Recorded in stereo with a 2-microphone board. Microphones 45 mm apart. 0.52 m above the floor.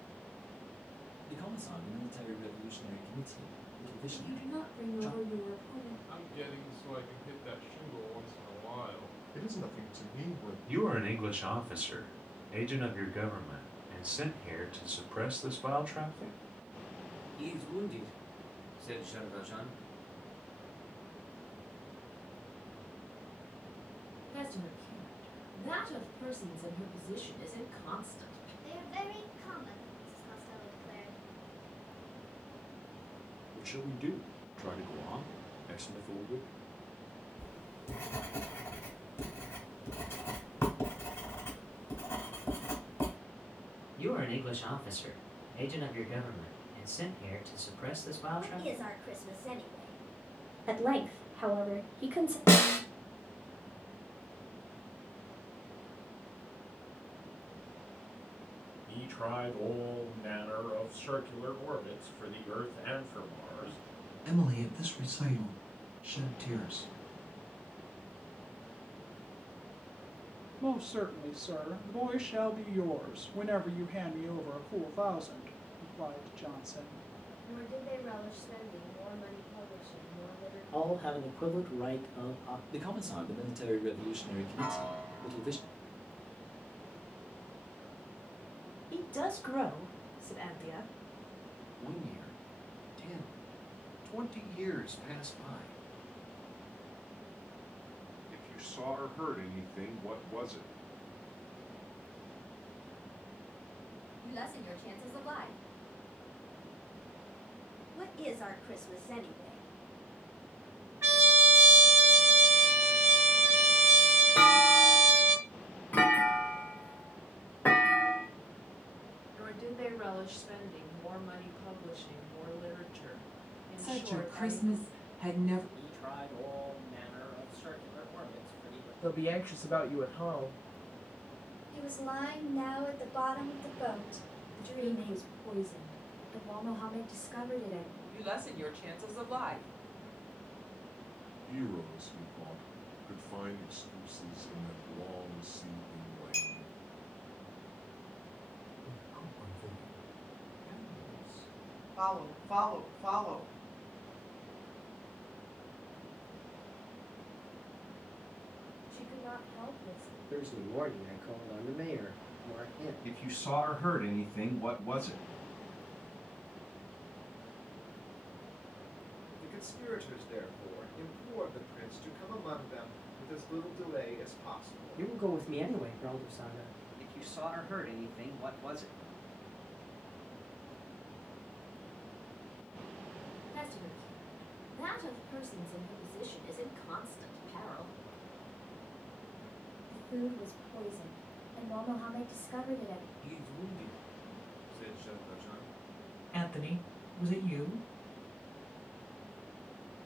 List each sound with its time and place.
1.3 s a man speaking: 60° left (ahead or behind), 2.5 m
4.1 s a woman speaking: 60° left (ahead or behind), 2.5 m
6.1 s a man speaking: 30° left (ahead or behind), 1.5 m
9.3 s a man speaking: 35° left (ahead or behind), 1.9 m
10.7 s a man speaking: 30° right (ahead or behind), 1.1 m
17.4 s a man speaking: 20° right (ahead or behind), 1.4 m
24.3 s a woman speaking: 35° left (ahead or behind), 2 m
28.6 s a woman speaking: 5° right (ahead or behind), 1.3 m
33.5 s a man speaking: centre (ahead or behind), 0.7 m
37.4 s writing: 75° left (ahead or behind), 1.2 m
44.0 s a man speaking: 60° left (ahead or behind), 2.5 m
48.4 s a woman speaking: 30° right (ahead or behind), 0.9 m
50.7 s a woman speaking: 35° right (ahead or behind), 1.0 m
52.5 s a snare drum: 85° left, 0.7 m
58.9 s a man speaking: 65° left (ahead or behind), 2.5 m
64.2 s a man speaking: 35° right (ahead or behind), 1.5 m
70.6 s a woman speaking: 15° right (ahead or behind), 0.6 m
77.5 s a woman speaking: 55° left (ahead or behind), 2.5 m
80.7 s a man speaking: 30° left (ahead or behind), 0.9 m
82.7 s a man speaking: 10° right (ahead or behind), 0.7 m
84.6 s a piano: 40° right (ahead or behind), 1.3 m
88.9 s a woman speaking: 40° left (ahead or behind), 1.7 m
91.8 s a man speaking: 25° left (ahead or behind), 0.8 m
98.3 s a man speaking: 25° right (ahead or behind), 0.7 m
104.2 s a woman speaking: 40° left (ahead or behind), 2 m
108.0 s a woman speaking: 20° left (ahead or behind), 0.8 m
111.0 s a trumpet: 75° right (ahead or behind), 1.0 m
114.4 s a clunk: 50° left (ahead or behind), 1.1 m
119.3 s a woman speaking: 10° right (ahead or behind), 1.3 m
123.8 s a woman speaking: 40° right (ahead or behind), 1.3 m
125.7 s a man speaking: centre (ahead or behind), 1.2 m
129.0 s a woman speaking: 60° left (ahead or behind), 1.7 m
131.7 s a woman speaking: 45° left (ahead or behind), 2.5 m
134.6 s a woman speaking: 10° left (ahead or behind), 1.4 m
138.1 s a woman speaking: 40° right (ahead or behind), 1.2 m
141.5 s a man speaking: 25° right (ahead or behind), 0.8 m
146.3 s a clink: 75° left (ahead or behind), 1.0 m
148.8 s a man speaking: 60° left (ahead or behind), 2.5 m
152.0 s a woman speaking: 5° right (ahead or behind), 1.2 m
158.9 s a woman speaking: 50° left (ahead or behind), 2.5 m
160.3 s a man speaking: 35° right (ahead or behind), 1.1 m
163.0 s a man speaking: 55° left (ahead or behind), 2.5 m
169.4 s a man speaking: 35° left (ahead or behind), 1.6 m
175.0 s a man speaking: 40° right (ahead or behind), 1.0 m
177.0 s a man speaking: 25° right (ahead or behind), 0.8 m
183.5 s a woman speaking: 50° left (ahead or behind), 1.7 m
189.9 s a woman speaking: 60° left (ahead or behind), 2 m
193.2 s a man speaking: 30° left (ahead or behind), 2 m
196.3 s a woman speaking: 35° left (ahead or behind), 2 m